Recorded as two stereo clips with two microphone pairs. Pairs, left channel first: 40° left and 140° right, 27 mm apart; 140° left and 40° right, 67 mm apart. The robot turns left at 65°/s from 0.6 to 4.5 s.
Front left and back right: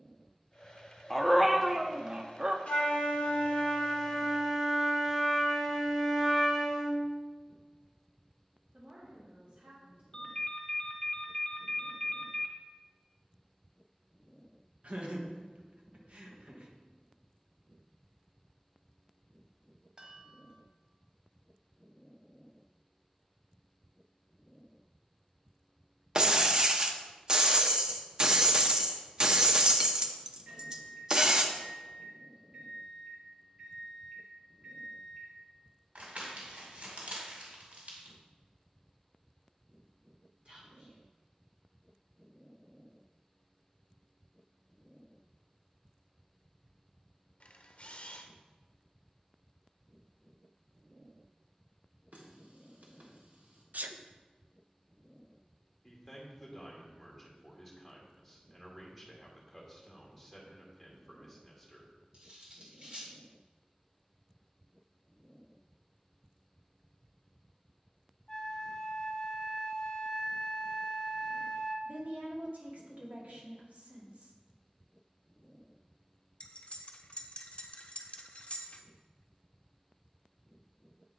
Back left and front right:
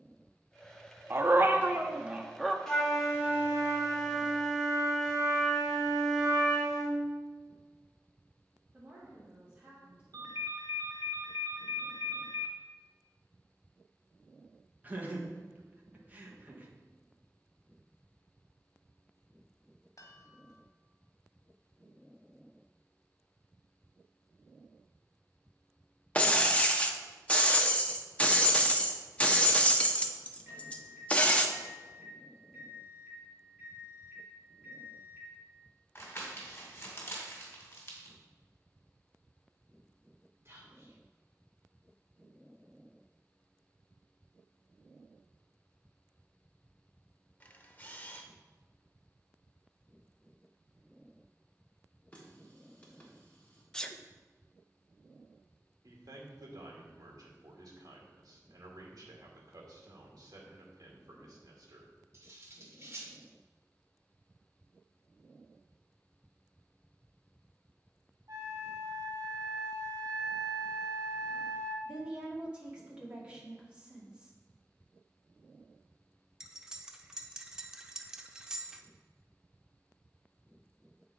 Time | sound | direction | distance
1.1 | a dog barking | 35° right | 0.6 m
2.7 | a flute | 60° left | 1.7 m
8.7 | a woman speaking | 105° right | 1.3 m
10.1 | a ringtone | 15° right | 1.3 m
14.8 | laughter | 100° right | 1.4 m
20.0 | a chime | 170° left | 1.5 m
26.1 | breaking glass | 165° right | 0.6 m
30.5 | a microwave | 95° right | 3 m
36.0 | crumpling | 165° right | 2 m
40.5 | whispering | 95° right | 2.5 m
47.4 | a camera shutter | 80° left | 0.7 m
52.1 | a running tap | 150° right | 1.4 m
53.7 | a sneeze | 140° right | 0.7 m
55.8 | a man speaking | 50° right | 2 m
62.1 | cutlery clinking | 85° right | 2 m
68.3 | a flute | 15° right | 1.2 m
71.8 | a woman speaking | 115° right | 2 m
76.4 | cutlery clinking | 35° left | 0.6 m